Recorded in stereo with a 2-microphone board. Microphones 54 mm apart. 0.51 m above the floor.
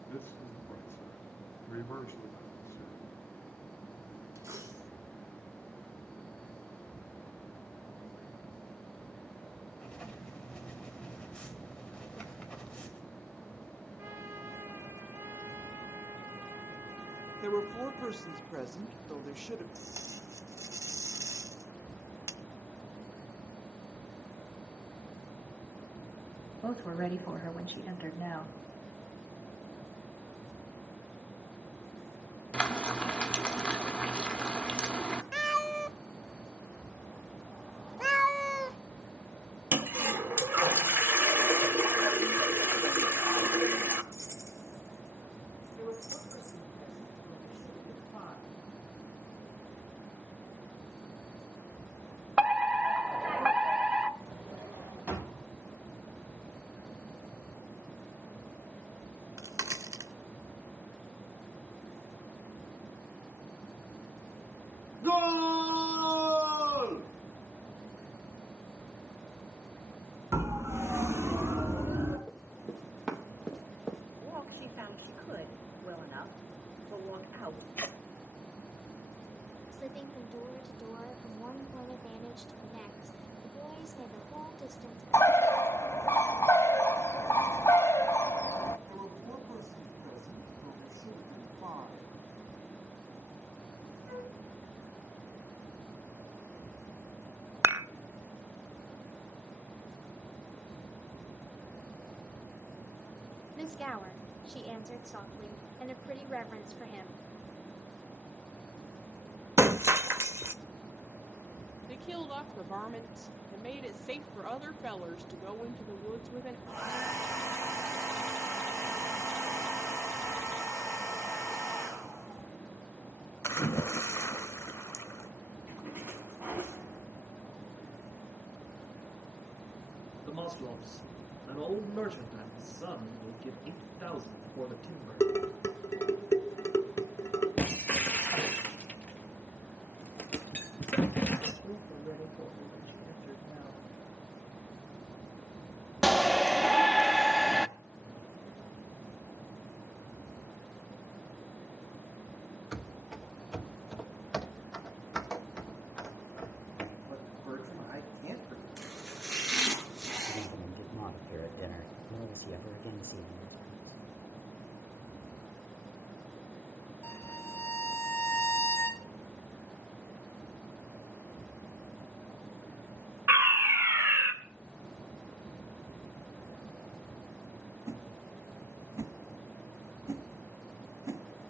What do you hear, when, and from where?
0.1 s a man speaking: 40° left (ahead or behind), 3 m; by 3.0 s 60° left (ahead or behind), 2 m
4.3 s a dropped coin: 60° right (ahead or behind), 4.5 m
9.8 s writing: 20° left (ahead or behind), 3 m
14.0 s a trumpet: 40° right (ahead or behind), 4 m
17.4 s a woman speaking: 5° left (ahead or behind), 1.1 m
19.8 s tape being pulled: 75° right (ahead or behind), 1.3 m
26.6 s a woman speaking: 25° left (ahead or behind), 3 m
32.5 s frying: 20° left (ahead or behind), 0.9 m
35.3 s a cat meowing: 5° right (ahead or behind), 0.6 m
39.7 s a toilet flushing: 45° right (ahead or behind), 0.8 m
44.1 s keys jangling: 65° right (ahead or behind), 1.9 m
45.8 s a woman speaking: 10° left (ahead or behind), 5 m
52.4 s a fire alarm: 20° right (ahead or behind), 1.7 m
54.2 s a drawer: 25° right (ahead or behind), 10 m
59.0 s a crack: 75° right (ahead or behind), 2 m
65.0 s a shout: 30° right (ahead or behind), 6 m
70.3 s a siren: 60° right (ahead or behind), 4 m; by 72.2 s 40° right (ahead or behind), 6 m
72.3 s running footsteps: 5° right (ahead or behind), 4 m; by 74.0 s centre (ahead or behind), 3 m
74.2 s a woman speaking: 45° right (ahead or behind), 2 m
77.8 s tearing paper: 35° left (ahead or behind), 1.1 m
79.7 s a woman speaking: 15° left (ahead or behind), 1.9 m
85.1 s a bird: 55° left (ahead or behind), 0.6 m
88.9 s a woman speaking: 75° right (ahead or behind), 4 m
94.0 s a flute: 5° right (ahead or behind), 7 m
97.6 s dishes clattering: 50° right (ahead or behind), 0.7 m
103.5 s a woman speaking: 15° left (ahead or behind), 1.8 m
109.6 s breaking glass: 50° right (ahead or behind), 0.9 m
111.9 s a woman speaking: 10° left (ahead or behind), 1.0 m
116.7 s a hair dryer: 5° left (ahead or behind), 8 m
123.4 s a splash: 55° left (ahead or behind), 0.9 m
125.7 s a splash: 30° right (ahead or behind), 4.5 m
130.3 s a man speaking: 15° left (ahead or behind), 6 m
135.2 s dishes clattering: 60° left (ahead or behind), 1.4 m
137.6 s breaking glass: 25° left (ahead or behind), 1.7 m
141.6 s a woman speaking: 30° right (ahead or behind), 7 m
146.0 s a shout: 5° left (ahead or behind), 0.8 m
152.7 s running footsteps: 15° right (ahead or behind), 0.6 m; by 157.0 s 20° left (ahead or behind), 2.5 m
157.1 s a man speaking: 50° right (ahead or behind), 5 m
158.8 s chopping: 5° right (ahead or behind), 6 m
160.3 s a man speaking: 45° left (ahead or behind), 1.3 m
167.0 s a violin: 50° left (ahead or behind), 2.5 m
173.3 s a fire alarm: 50° right (ahead or behind), 3 m
177.9 s a whoosh: 70° right (ahead or behind), 2 m